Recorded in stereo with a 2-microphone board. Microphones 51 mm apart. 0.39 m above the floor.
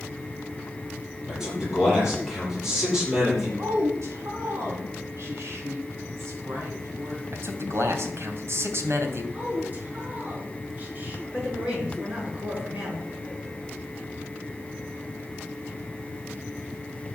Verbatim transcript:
I took the glass and counted six men in the... Oh, Tom! She, she, that's right. I took the glass and counted six men at the... Oh, Tom! But the Marines, we're not in the Corps of Command.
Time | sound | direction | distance
1.3 | a man speaking | 10° right (ahead or behind) | 8.5 m
3.6 | a woman speaking | 60° right (ahead or behind) | 3 m
7.3 | a man speaking | 60° right (ahead or behind) | 2 m
9.3 | a woman speaking | 35° right (ahead or behind) | 5.5 m
11.3 | a woman speaking | 25° right (ahead or behind) | 7 m